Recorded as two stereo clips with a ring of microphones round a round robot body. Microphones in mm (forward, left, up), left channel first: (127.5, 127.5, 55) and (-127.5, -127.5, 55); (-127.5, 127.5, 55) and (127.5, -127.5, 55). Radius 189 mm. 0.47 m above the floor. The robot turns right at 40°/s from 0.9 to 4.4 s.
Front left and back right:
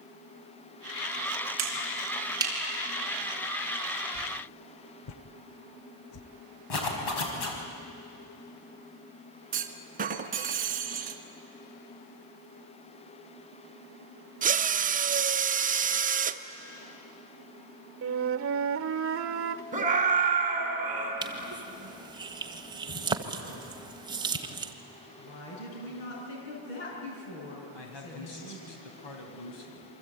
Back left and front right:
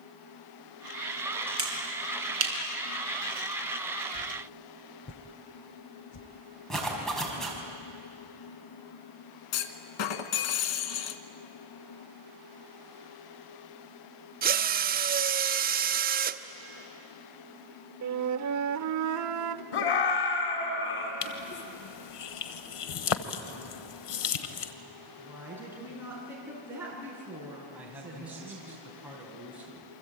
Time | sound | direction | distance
1.6 | a finger snap | 90° right | 4.5 m
4.1 | a whoosh | 65° left | 0.7 m
6.7 | a zipper | 45° left | 5 m
9.5 | a clunk | 155° left | 1.4 m
14.4 | a drill | 90° right | 0.9 m
18.0 | a flute | 85° right | 0.9 m
19.7 | a scream | 155° left | 5.5 m
21.2 | crushing | 145° left | 1.4 m
25.2 | a woman speaking | 40° left | 6.5 m
27.7 | a man speaking | 40° left | 4 m